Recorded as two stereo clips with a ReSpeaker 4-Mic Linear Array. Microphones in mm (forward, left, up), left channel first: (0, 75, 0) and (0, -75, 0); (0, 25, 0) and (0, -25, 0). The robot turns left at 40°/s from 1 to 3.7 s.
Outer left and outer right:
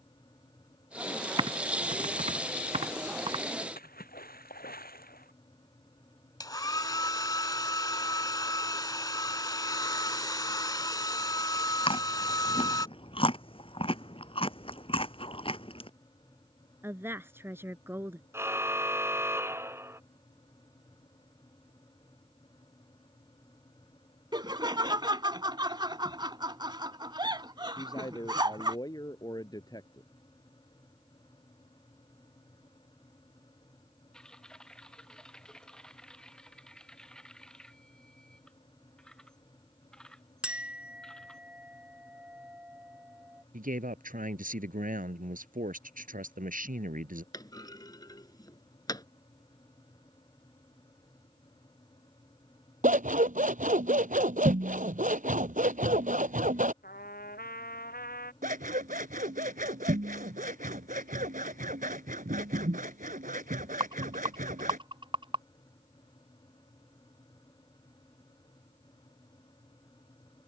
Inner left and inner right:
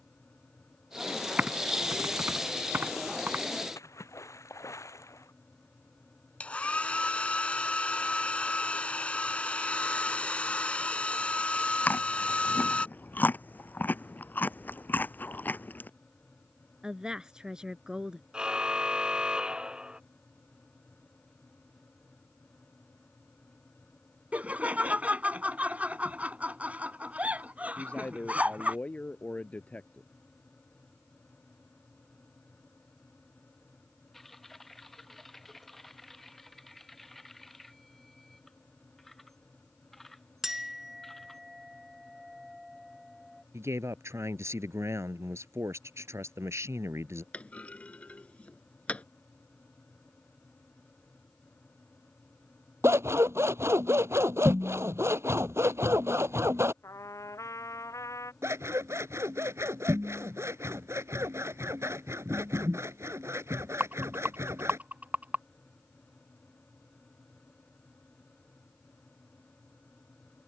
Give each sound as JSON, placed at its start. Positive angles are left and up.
{"t": 1.4, "sound": "typing on a keyboard", "side_deg": -35}
{"t": 3.8, "sound": "a splash", "side_deg": 85}
{"t": 6.4, "sound": "a hair dryer", "side_deg": 25}
{"t": 11.9, "sound": "chewing", "side_deg": 35}
{"t": 16.8, "sound": "a woman speaking", "side_deg": -15}
{"t": 18.3, "sound": "a car horn", "side_deg": -15}
{"t": 24.3, "sound": "laughter", "side_deg": -30}
{"t": 27.8, "sound": "a man speaking", "side_deg": 25}
{"t": 34.1, "sound": "typing on a keyboard", "side_deg": 5}
{"t": 40.4, "sound": "a clink", "side_deg": -10}
{"t": 43.5, "sound": "a man speaking", "side_deg": -65}
{"t": 47.3, "sound": "a clunk", "side_deg": 25}
{"t": 52.8, "sound": "scissors", "side_deg": -60}
{"t": 56.8, "sound": "a trumpet", "side_deg": 85}
{"t": 58.4, "sound": "scissors", "side_deg": -65}
{"t": 63.8, "sound": "a rattle", "side_deg": -30}